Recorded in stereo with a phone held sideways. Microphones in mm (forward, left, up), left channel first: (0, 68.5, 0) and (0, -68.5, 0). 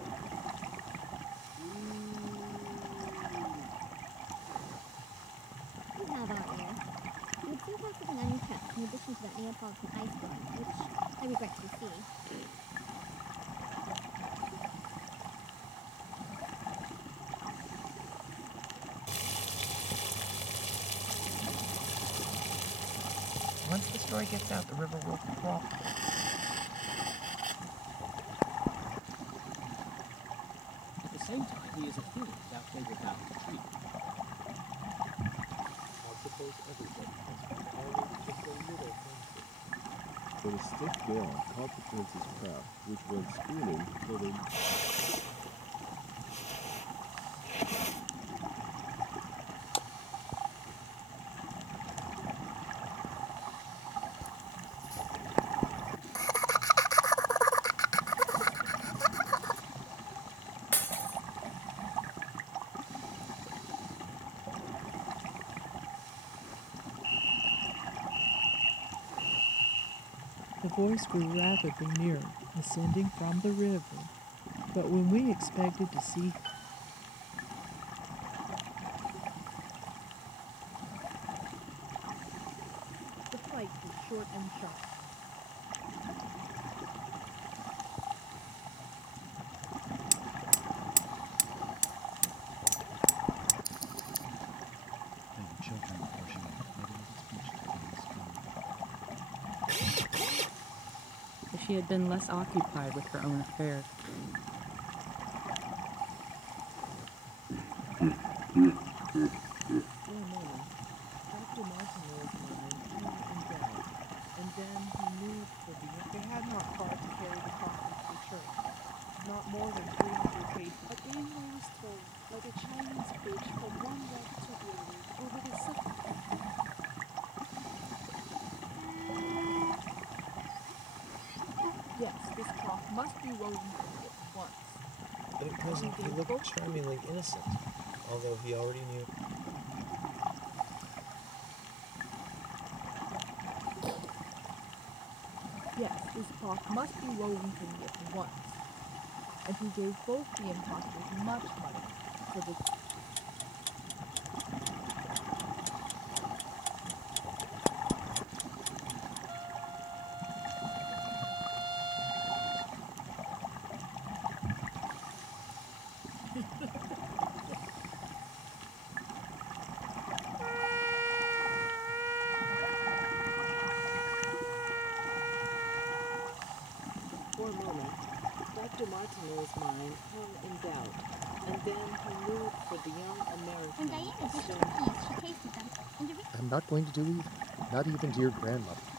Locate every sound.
1.6 s a shout: 85° right
6.0 s a woman speaking: 65° right (ahead or behind)
12.2 s a pop: 65° right (ahead or behind)
19.1 s boiling: 60° left (ahead or behind)
23.6 s a woman speaking: 10° right (ahead or behind)
25.7 s tearing paper: 80° right
31.0 s a man speaking: 35° left (ahead or behind)
36.0 s a man speaking: 75° left (ahead or behind)
40.4 s a man speaking: 60° left (ahead or behind)
44.5 s a whoosh: 60° left (ahead or behind)
49.7 s a splash: 45° left (ahead or behind)
54.2 s laughter: 25° left (ahead or behind)
60.7 s breaking glass: 15° left (ahead or behind)
67.0 s a fire alarm: 20° left (ahead or behind)
70.6 s a woman speaking: 80° left
76.4 s a piano: 80° right
83.3 s a woman speaking: 75° right (ahead or behind)
90.1 s hammering: 75° right (ahead or behind)
93.7 s scissors: 30° left (ahead or behind)
95.4 s a man speaking: 5° left (ahead or behind)
99.7 s a drill: 70° right (ahead or behind)
101.5 s a woman speaking: 10° right (ahead or behind)
103.9 s a gunshot: centre (ahead or behind)
107.5 s laughter: 20° right (ahead or behind)
110.1 s a woman speaking: 70° right (ahead or behind)
116.1 s a woman speaking: 65° left (ahead or behind)
120.9 s a woman speaking: 45° right (ahead or behind)
125.8 s knocking: 80° right
128.8 s a shout: 80° right
132.0 s a woman speaking: 35° left (ahead or behind)
135.4 s a man speaking: 75° right (ahead or behind)
143.8 s a thud: 40° right (ahead or behind)
145.8 s a woman speaking: 40° right (ahead or behind)
152.7 s ticking: 85° left
159.3 s a trumpet: 35° right (ahead or behind)
166.2 s a giggle: 85° right
170.4 s a trumpet: 20° right (ahead or behind)
177.4 s a woman speaking: 60° left (ahead or behind)
183.8 s a woman speaking: 5° right (ahead or behind)
186.3 s a man speaking: 30° left (ahead or behind)